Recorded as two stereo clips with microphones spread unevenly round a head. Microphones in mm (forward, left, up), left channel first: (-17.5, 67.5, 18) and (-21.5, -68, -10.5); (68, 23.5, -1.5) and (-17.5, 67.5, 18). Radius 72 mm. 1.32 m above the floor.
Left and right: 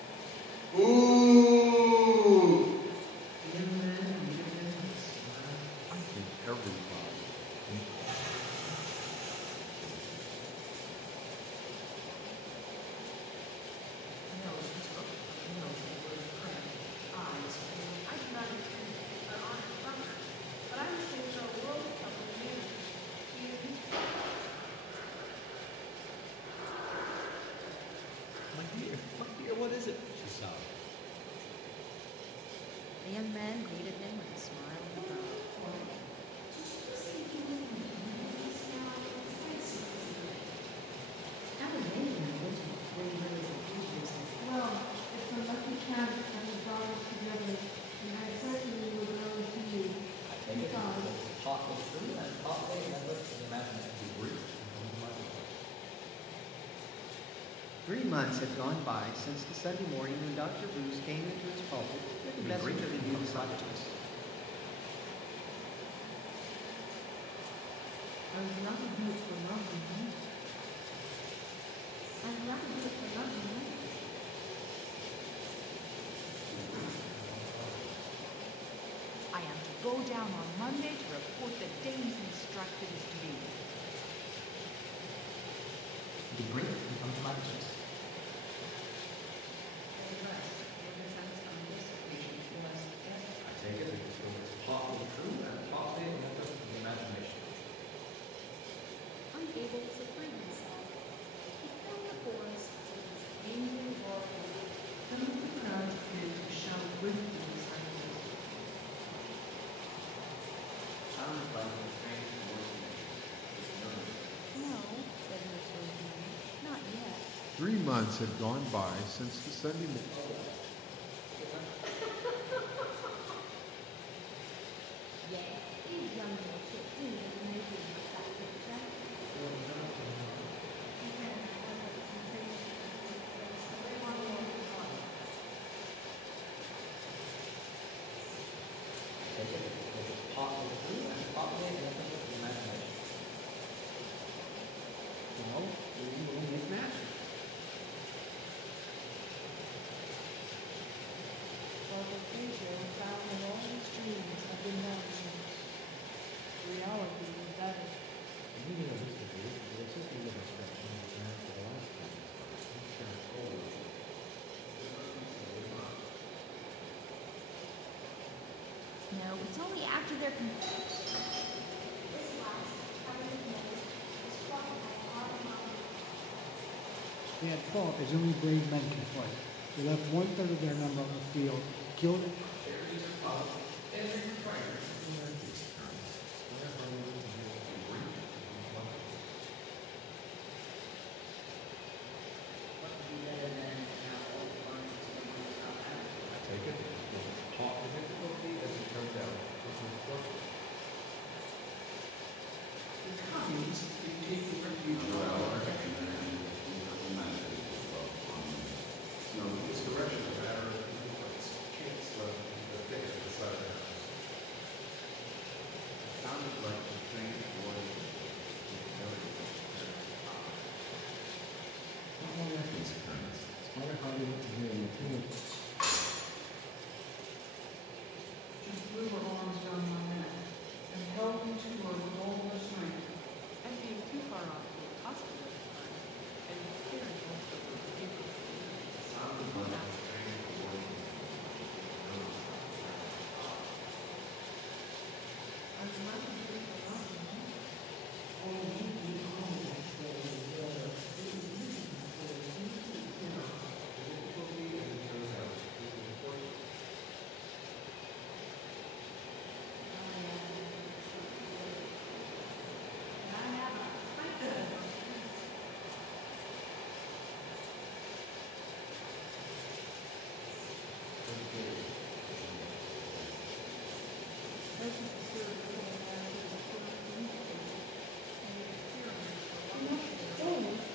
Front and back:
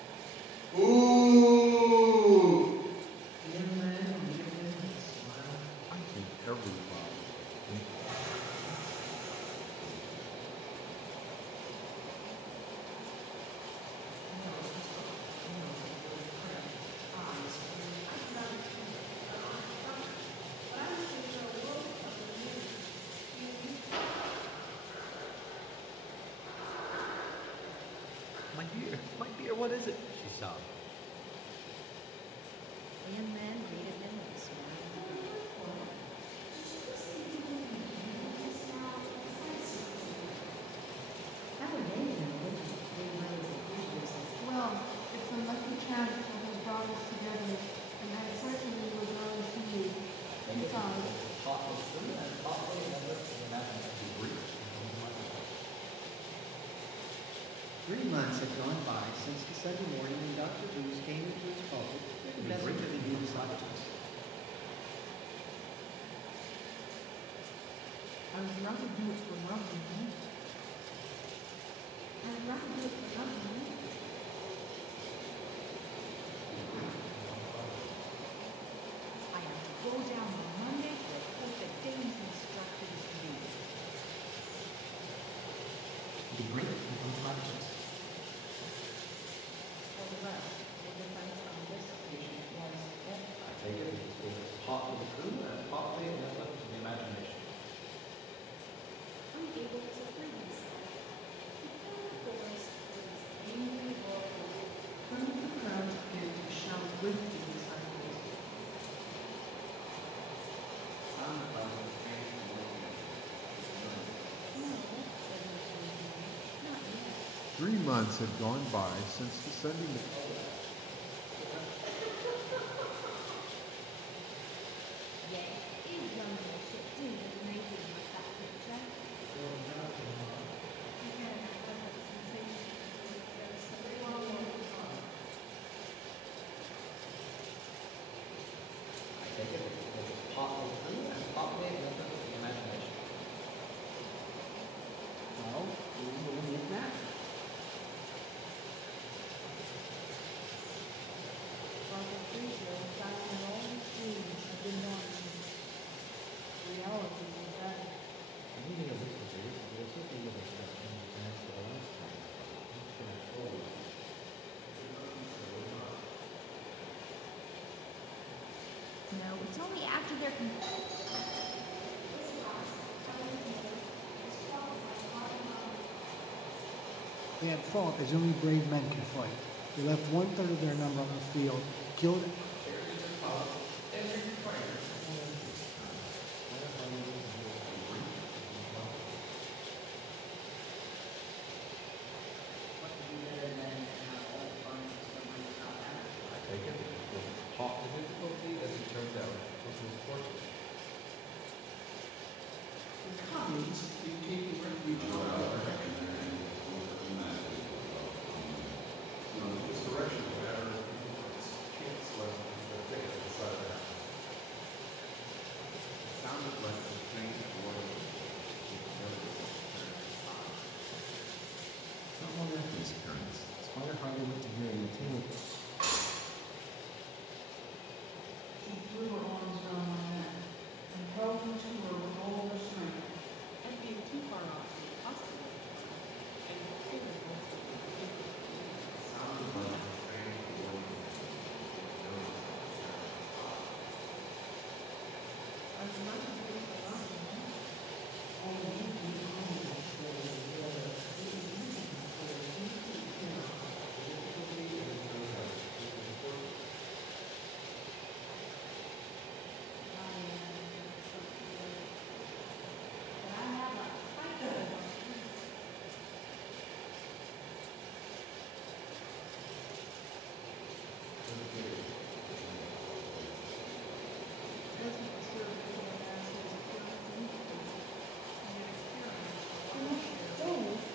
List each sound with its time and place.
0.7 s a shout: 175° left, 3 m; by 2.7 s 165° right, 3.5 m
3.4 s a woman speaking: 115° right, 3 m
5.9 s a man speaking: 35° right, 0.6 m
7.9 s a toilet flushing: 135° right, 1.2 m
14.3 s a man speaking: 175° left, 3.5 m
18.1 s a woman speaking: 175° right, 2.5 m
23.9 s a dropped coin: 70° right, 5 m
28.5 s a man speaking: 35° left, 0.7 m
33.0 s a woman speaking: 175° left, 0.7 m
34.9 s a woman speaking: 125° right, 4.5 m
41.6 s a woman speaking: 110° right, 2.5 m
44.4 s a woman speaking: 25° left, 1.3 m
50.2 s a man speaking: 150° right, 2.5 m
53.9 s a man speaking: 10° right, 1.3 m
57.9 s a man speaking: 175° left, 1.0 m
62.4 s a man speaking: straight behind, 1.5 m
68.3 s a woman speaking: 55° right, 1.1 m
72.2 s a woman speaking: 150° right, 1.4 m
76.4 s a man speaking: 60° right, 3 m
79.3 s a woman speaking: straight behind, 0.8 m
86.3 s a man speaking: 145° left, 1.4 m
90.0 s a woman speaking: 105° right, 1.9 m
93.4 s a man speaking: 85° right, 1.9 m
99.3 s a woman speaking: 170° right, 1.5 m
105.1 s a woman speaking: 65° right, 2 m
111.0 s a man speaking: 165° left, 1.9 m
114.5 s a woman speaking: 160° left, 0.7 m
117.6 s a man speaking: 15° right, 0.5 m
120.1 s a man speaking: 145° right, 3 m
121.8 s a giggle: 175° left, 2.5 m
125.2 s a woman speaking: 25° right, 0.7 m
129.2 s a man speaking: 105° right, 3 m
131.0 s a woman speaking: 20° right, 1.6 m
133.7 s a man speaking: 175° right, 3.5 m
139.2 s a man speaking: 35° right, 1.5 m
145.4 s a man speaking: 125° right, 1.0 m
151.9 s a woman speaking: 145° right, 1.0 m
158.6 s a man speaking: 45° right, 0.9 m
163.3 s a man speaking: 30° right, 3.5 m
169.1 s a woman speaking: 45° right, 0.5 m
170.6 s a doorbell: 110° right, 1.3 m
172.1 s a woman speaking: 165° right, 3.5 m
177.4 s a man speaking: 30° left, 0.6 m
182.4 s a man speaking: 60° right, 4.5 m
184.9 s a man speaking: 85° right, 1.0 m
187.6 s a man speaking: 125° right, 3.5 m
192.8 s a man speaking: 130° right, 2.5 m
196.3 s a man speaking: 110° right, 1.2 m
197.8 s a man speaking: 5° left, 1.4 m
203.0 s a man speaking: 80° right, 2.5 m
204.9 s a man speaking: 175° right, 2 m
209.5 s a man speaking: 95° right, 3 m
216.0 s a man speaking: 15° right, 1.1 m
222.2 s a man speaking: 25° left, 1.4 m
225.3 s cutlery clinking: 175° left, 2.5 m
228.6 s a woman speaking: 145° right, 3 m
233.6 s a woman speaking: 5° right, 0.9 m
238.9 s a man speaking: 40° right, 4 m
245.8 s a woman speaking: 95° right, 3 m
248.4 s a woman speaking: 25° right, 3 m
253.9 s a man speaking: 35° right, 3.5 m
259.9 s a woman speaking: 95° right, 1.1 m
264.4 s a gasp: 110° right, 1.8 m
271.3 s a man speaking: 155° right, 2.5 m
274.8 s a woman speaking: 30° right, 1.4 m
279.7 s a woman speaking: 140° right, 0.9 m